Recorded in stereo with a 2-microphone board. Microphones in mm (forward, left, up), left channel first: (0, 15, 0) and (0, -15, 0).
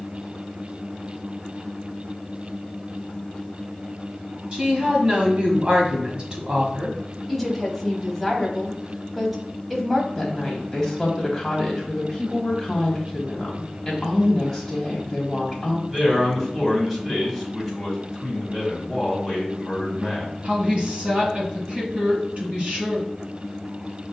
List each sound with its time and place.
4.5 s a woman speaking: 35° right (ahead or behind), 1.2 m
7.3 s a woman speaking: 5° right (ahead or behind), 1.0 m
10.2 s a woman speaking: 10° left (ahead or behind), 1.3 m
15.9 s a man speaking: centre (ahead or behind), 1.7 m
20.4 s a woman speaking: 45° right (ahead or behind), 2 m